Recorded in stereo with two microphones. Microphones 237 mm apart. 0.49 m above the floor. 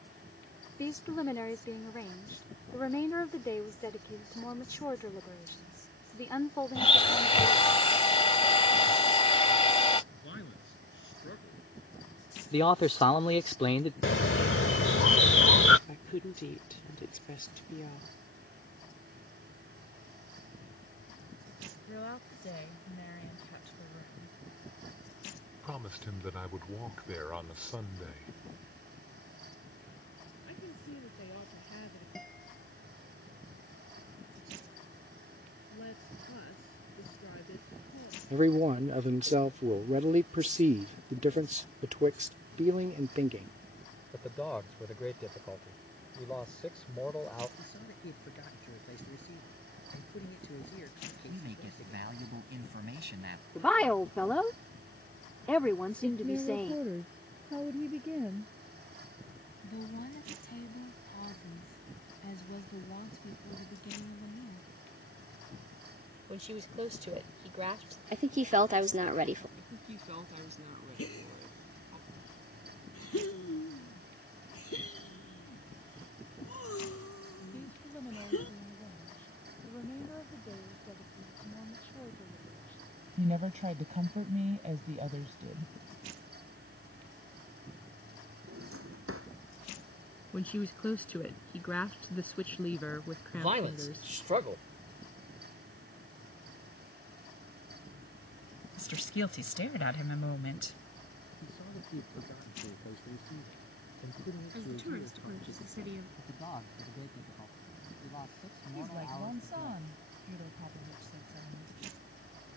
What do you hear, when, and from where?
0.8 s a woman speaking: 15° left (ahead or behind)
6.8 s a blender: 25° left (ahead or behind)
10.1 s a man speaking: 55° left (ahead or behind)
12.5 s a man speaking: 25° left (ahead or behind)
14.0 s a bird: 65° left (ahead or behind)
15.9 s a woman speaking: 35° left (ahead or behind)
21.9 s a woman speaking: 60° left (ahead or behind)
25.6 s a man speaking: 5° right (ahead or behind)
30.4 s a woman speaking: 80° left
32.1 s a guitar: centre (ahead or behind)
35.7 s a woman speaking: 80° left
38.3 s a man speaking: 30° right (ahead or behind)
44.1 s a man speaking: 5° left (ahead or behind)
47.6 s a man speaking: 50° left (ahead or behind)
51.3 s a man speaking: 50° right (ahead or behind)
53.5 s a woman speaking: 5° left (ahead or behind)
56.0 s a woman speaking: 5° right (ahead or behind)
59.6 s a woman speaking: 45° left (ahead or behind)
66.3 s a woman speaking: 30° right (ahead or behind)
68.1 s a woman speaking: 35° right (ahead or behind)
69.6 s a woman speaking: 30° right (ahead or behind)
71.0 s a gasp: 85° left
77.5 s a woman speaking: 5° left (ahead or behind)
83.2 s a woman speaking: 30° right (ahead or behind)
88.5 s a drawer: 75° right (ahead or behind)
90.3 s a woman speaking: 5° left (ahead or behind)
93.3 s a man speaking: 30° right (ahead or behind)
98.8 s a woman speaking: 70° left (ahead or behind)
101.4 s a man speaking: 75° left (ahead or behind)
104.5 s a woman speaking: 55° right (ahead or behind)
106.2 s a man speaking: 20° left (ahead or behind)
108.8 s a woman speaking: 45° right (ahead or behind)